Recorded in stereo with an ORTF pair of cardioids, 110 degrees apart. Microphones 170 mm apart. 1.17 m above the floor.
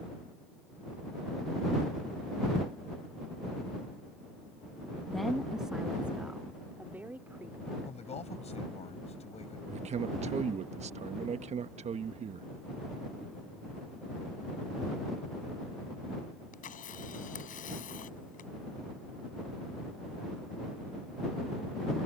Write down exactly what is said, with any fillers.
Then the silence fell. A very creepy. On the Gulf of Saint Lawrence to Lake. I cannot tell you at this time, and I cannot tell you here.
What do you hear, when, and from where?
5.1 s a woman speaking: straight ahead; by 8.8 s 15° right
7.8 s a man speaking: 40° left
9.7 s a man speaking: 40° right
16.5 s a camera shutter: 50° left